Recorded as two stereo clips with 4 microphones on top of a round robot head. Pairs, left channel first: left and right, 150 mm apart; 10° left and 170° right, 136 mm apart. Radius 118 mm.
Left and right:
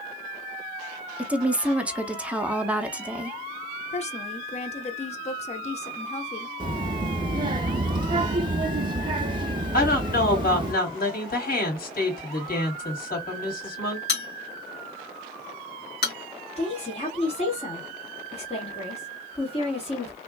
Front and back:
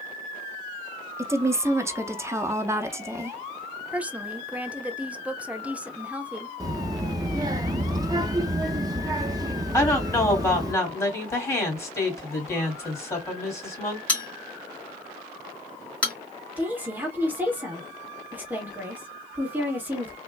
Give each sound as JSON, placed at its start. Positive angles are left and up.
{"t": 1.2, "sound": "a woman speaking", "azimuth_deg": -155, "distance_m": 0.7}
{"t": 3.9, "sound": "a woman speaking", "azimuth_deg": 110, "distance_m": 1.0}
{"t": 6.6, "sound": "a child speaking", "azimuth_deg": -125, "distance_m": 0.6}
{"t": 9.7, "sound": "a woman speaking", "azimuth_deg": 80, "distance_m": 3.0}
{"t": 14.1, "sound": "a bell", "azimuth_deg": 90, "distance_m": 2.0}
{"t": 16.6, "sound": "a woman speaking", "azimuth_deg": 120, "distance_m": 1.8}